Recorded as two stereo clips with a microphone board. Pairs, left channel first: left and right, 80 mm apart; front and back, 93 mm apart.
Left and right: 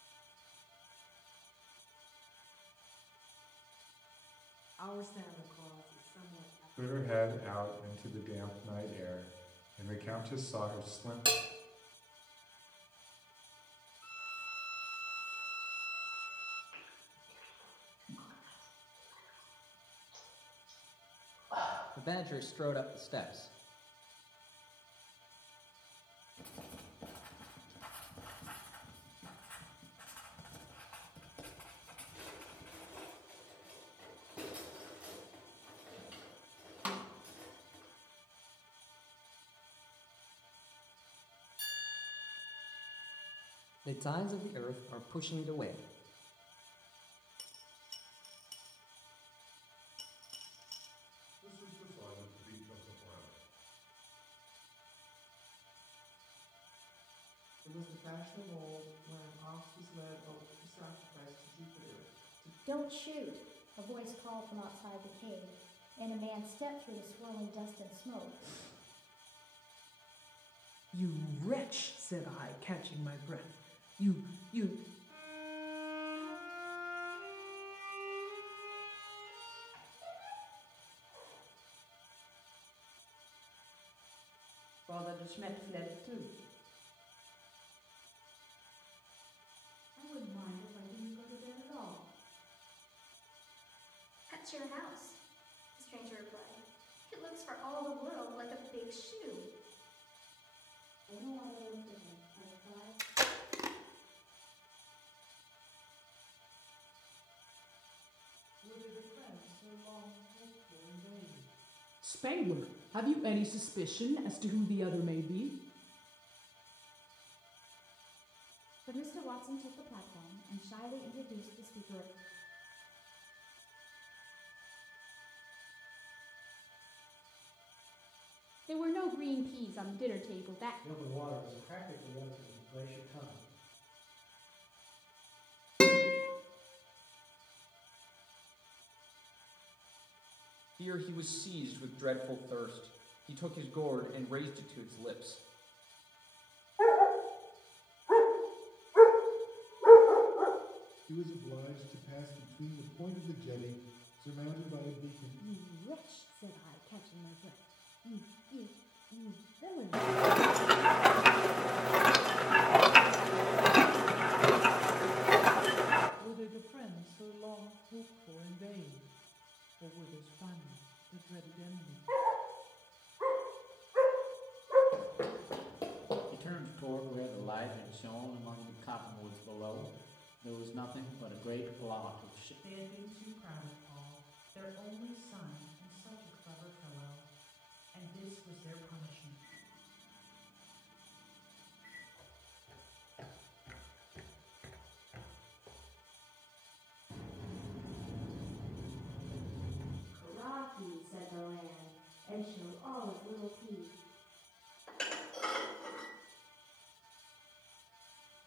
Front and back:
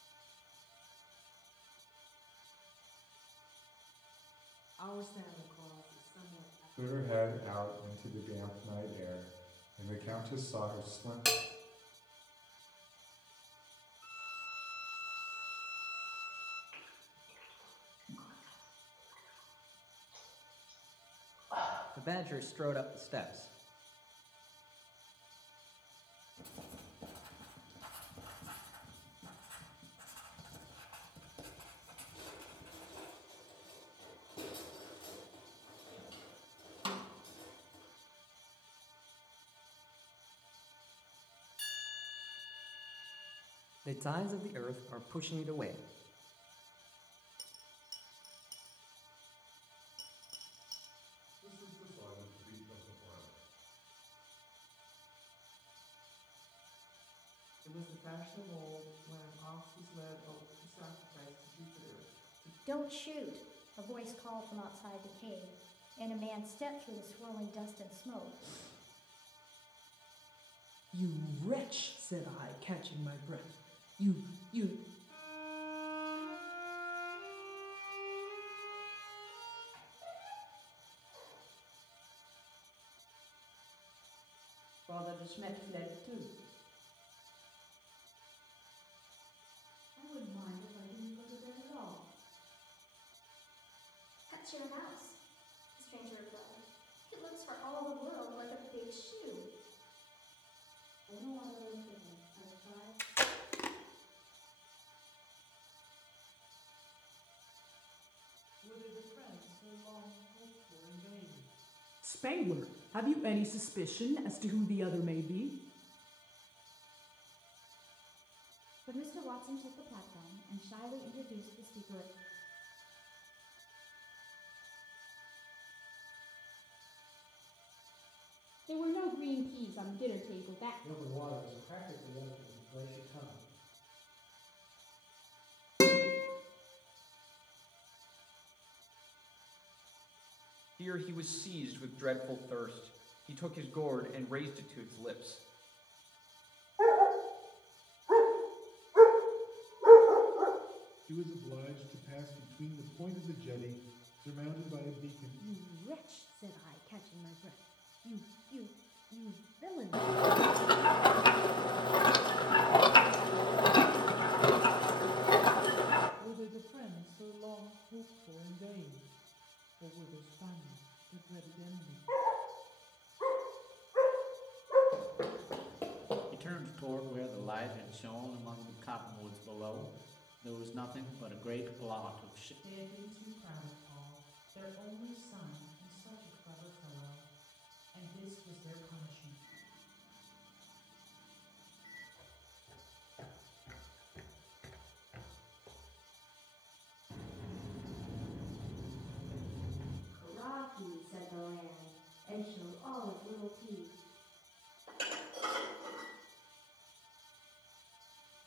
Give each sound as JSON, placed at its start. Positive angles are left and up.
{"t": 4.8, "sound": "a woman speaking", "azimuth_deg": 30, "distance_m": 1.2}
{"t": 6.8, "sound": "a man speaking", "azimuth_deg": -170, "distance_m": 2.5}
{"t": 11.2, "sound": "a bell", "azimuth_deg": -90, "distance_m": 1.2}
{"t": 14.0, "sound": "a violin", "azimuth_deg": 45, "distance_m": 1.0}
{"t": 16.7, "sound": "a gasp", "azimuth_deg": -105, "distance_m": 7.5}
{"t": 22.0, "sound": "a man speaking", "azimuth_deg": 120, "distance_m": 0.9}
{"t": 26.4, "sound": "writing", "azimuth_deg": 160, "distance_m": 1.8}
{"t": 32.1, "sound": "a drawer", "azimuth_deg": -15, "distance_m": 5.5}
{"t": 36.9, "sound": "a snare drum", "azimuth_deg": -160, "distance_m": 1.5}
{"t": 41.6, "sound": "a bell", "azimuth_deg": -85, "distance_m": 7.0}
{"t": 43.9, "sound": "a man speaking", "azimuth_deg": 110, "distance_m": 0.8}
{"t": 47.4, "sound": "a dropped coin", "azimuth_deg": 170, "distance_m": 0.9}
{"t": 51.4, "sound": "a man speaking", "azimuth_deg": -145, "distance_m": 5.0}
{"t": 57.6, "sound": "a woman speaking", "azimuth_deg": -65, "distance_m": 4.5}
{"t": 62.7, "sound": "a woman speaking", "azimuth_deg": -85, "distance_m": 1.8}
{"t": 68.4, "sound": "breathing", "azimuth_deg": -45, "distance_m": 6.5}
{"t": 70.9, "sound": "a woman speaking", "azimuth_deg": 155, "distance_m": 1.1}
{"t": 75.1, "sound": "a violin", "azimuth_deg": -50, "distance_m": 4.5}
{"t": 79.7, "sound": "a squeak", "azimuth_deg": -130, "distance_m": 4.0}
{"t": 84.9, "sound": "a woman speaking", "azimuth_deg": -145, "distance_m": 2.5}
{"t": 90.0, "sound": "a woman speaking", "azimuth_deg": -150, "distance_m": 4.0}
{"t": 94.3, "sound": "a woman speaking", "azimuth_deg": 5, "distance_m": 4.5}
{"t": 101.1, "sound": "a woman speaking", "azimuth_deg": -80, "distance_m": 4.0}
{"t": 103.0, "sound": "tape being pulled", "azimuth_deg": -55, "distance_m": 0.9}
{"t": 108.6, "sound": "a woman speaking", "azimuth_deg": -85, "distance_m": 6.5}
{"t": 112.0, "sound": "a woman speaking", "azimuth_deg": -115, "distance_m": 0.7}
{"t": 118.9, "sound": "a woman speaking", "azimuth_deg": 140, "distance_m": 1.2}
{"t": 122.1, "sound": "a flute", "azimuth_deg": -25, "distance_m": 4.5}
{"t": 128.7, "sound": "a woman speaking", "azimuth_deg": -5, "distance_m": 0.6}
{"t": 130.8, "sound": "a man speaking", "azimuth_deg": 20, "distance_m": 4.0}
{"t": 135.8, "sound": "a guitar", "azimuth_deg": 20, "distance_m": 1.1}
{"t": 140.8, "sound": "a man speaking", "azimuth_deg": -105, "distance_m": 1.2}
{"t": 146.8, "sound": "a dog barking", "azimuth_deg": 150, "distance_m": 1.2}
{"t": 151.1, "sound": "a man speaking", "azimuth_deg": 105, "distance_m": 3.0}
{"t": 155.4, "sound": "a woman speaking", "azimuth_deg": 100, "distance_m": 0.6}
{"t": 159.9, "sound": "dishes clattering", "azimuth_deg": -5, "distance_m": 0.5}
{"t": 166.2, "sound": "a woman speaking", "azimuth_deg": 180, "distance_m": 1.0}
{"t": 172.1, "sound": "a dog barking", "azimuth_deg": -35, "distance_m": 2.0}
{"t": 174.9, "sound": "running footsteps", "azimuth_deg": 25, "distance_m": 2.5}
{"t": 176.3, "sound": "a man speaking", "azimuth_deg": 90, "distance_m": 1.6}
{"t": 182.6, "sound": "a woman speaking", "azimuth_deg": -155, "distance_m": 4.5}
{"t": 189.4, "sound": "a microwave", "azimuth_deg": -25, "distance_m": 6.5}
{"t": 192.2, "sound": "footsteps", "azimuth_deg": 25, "distance_m": 2.5}
{"t": 197.1, "sound": "a sliding door", "azimuth_deg": -120, "distance_m": 1.5}
{"t": 200.1, "sound": "a woman speaking", "azimuth_deg": -80, "distance_m": 7.0}
{"t": 204.9, "sound": "dishes clattering", "azimuth_deg": 170, "distance_m": 3.5}